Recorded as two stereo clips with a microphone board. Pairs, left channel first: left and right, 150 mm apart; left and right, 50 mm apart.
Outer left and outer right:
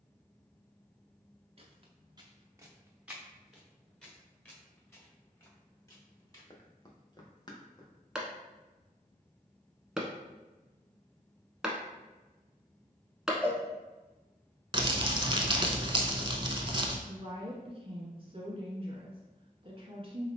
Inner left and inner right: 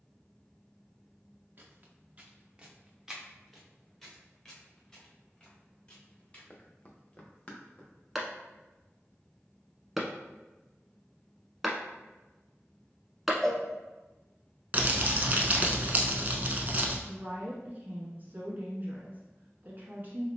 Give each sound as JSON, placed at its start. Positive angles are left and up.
{"t": 1.6, "sound": "footsteps", "side_deg": -45, "distance_m": 1.2}
{"t": 6.5, "sound": "running footsteps", "side_deg": 30, "distance_m": 0.9}
{"t": 8.2, "sound": "a clap", "side_deg": -5, "distance_m": 1.0}
{"t": 13.4, "sound": "a cowbell", "side_deg": 10, "distance_m": 1.0}
{"t": 14.7, "sound": "crumpling", "side_deg": -35, "distance_m": 0.6}
{"t": 17.1, "sound": "a woman speaking", "side_deg": -40, "distance_m": 1.4}